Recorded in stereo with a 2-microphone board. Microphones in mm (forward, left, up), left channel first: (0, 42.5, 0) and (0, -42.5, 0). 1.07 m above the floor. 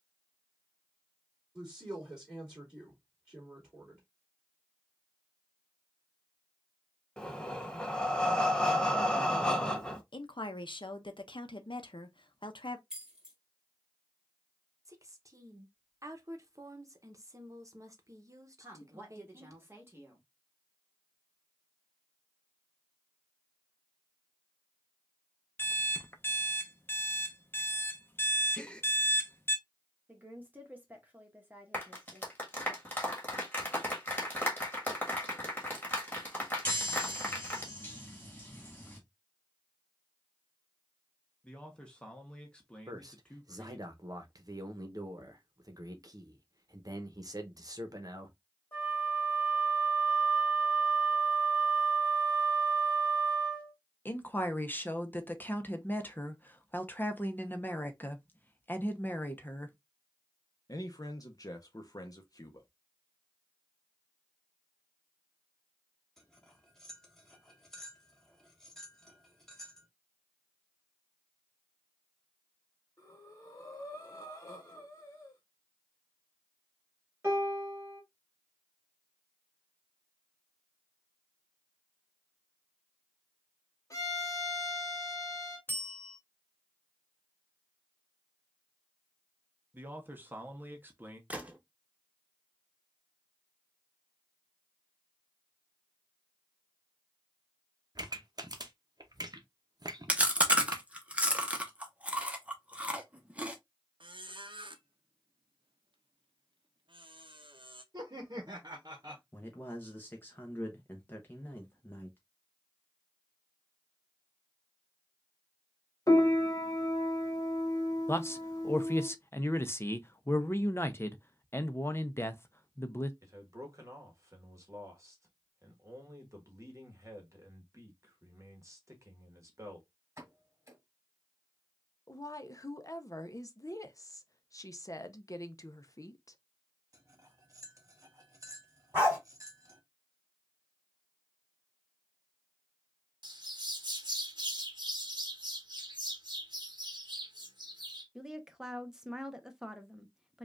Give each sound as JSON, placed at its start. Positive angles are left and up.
{"t": 1.6, "sound": "a woman speaking", "side_deg": -5, "distance_m": 2.5}
{"t": 7.2, "sound": "breathing", "side_deg": 10, "distance_m": 0.7}
{"t": 10.1, "sound": "a woman speaking", "side_deg": 70, "distance_m": 0.6}
{"t": 12.9, "sound": "keys jangling", "side_deg": -10, "distance_m": 1.8}
{"t": 14.8, "sound": "a woman speaking", "side_deg": -40, "distance_m": 0.8}
{"t": 18.6, "sound": "a woman speaking", "side_deg": -30, "distance_m": 1.6}
{"t": 25.6, "sound": "an alarm clock", "side_deg": 25, "distance_m": 0.5}
{"t": 28.6, "sound": "a gasp", "side_deg": 10, "distance_m": 0.6}
{"t": 30.1, "sound": "a woman speaking", "side_deg": -20, "distance_m": 0.9}
{"t": 31.7, "sound": "a clap", "side_deg": 20, "distance_m": 1.5}
{"t": 36.6, "sound": "a chime", "side_deg": 20, "distance_m": 1.7}
{"t": 41.4, "sound": "a man speaking", "side_deg": 10, "distance_m": 0.9}
{"t": 42.9, "sound": "a man speaking", "side_deg": -45, "distance_m": 0.8}
{"t": 48.7, "sound": "a flute", "side_deg": 20, "distance_m": 1.6}
{"t": 54.0, "sound": "a woman speaking", "side_deg": 20, "distance_m": 0.7}
{"t": 60.7, "sound": "a man speaking", "side_deg": 45, "distance_m": 0.6}
{"t": 66.2, "sound": "cutlery clinking", "side_deg": 5, "distance_m": 1.3}
{"t": 73.0, "sound": "breathing", "side_deg": 40, "distance_m": 1.4}
{"t": 77.2, "sound": "a piano", "side_deg": -30, "distance_m": 1.7}
{"t": 83.9, "sound": "a violin", "side_deg": 40, "distance_m": 1.0}
{"t": 85.7, "sound": "a bell", "side_deg": 25, "distance_m": 1.9}
{"t": 89.7, "sound": "a man speaking", "side_deg": -25, "distance_m": 0.7}
{"t": 91.3, "sound": "a gunshot", "side_deg": -15, "distance_m": 0.7}
{"t": 98.0, "sound": "a pop", "side_deg": -50, "distance_m": 0.7}
{"t": 100.1, "sound": "chewing", "side_deg": -15, "distance_m": 0.8}
{"t": 104.0, "sound": "a squeak", "side_deg": -75, "distance_m": 0.6}
{"t": 107.9, "sound": "laughter", "side_deg": -50, "distance_m": 0.9}
{"t": 109.3, "sound": "a man speaking", "side_deg": 25, "distance_m": 0.7}
{"t": 116.1, "sound": "a piano", "side_deg": 45, "distance_m": 1.5}
{"t": 118.1, "sound": "a man speaking", "side_deg": 30, "distance_m": 0.5}
{"t": 123.2, "sound": "a man speaking", "side_deg": -40, "distance_m": 1.4}
{"t": 130.2, "sound": "a pop", "side_deg": -35, "distance_m": 1.2}
{"t": 132.1, "sound": "a woman speaking", "side_deg": 40, "distance_m": 0.5}
{"t": 136.9, "sound": "cutlery clinking", "side_deg": -35, "distance_m": 1.1}
{"t": 138.9, "sound": "a dog barking", "side_deg": -20, "distance_m": 2.5}
{"t": 143.2, "sound": "a bird", "side_deg": -60, "distance_m": 0.9}
{"t": 148.2, "sound": "a woman speaking", "side_deg": -5, "distance_m": 0.7}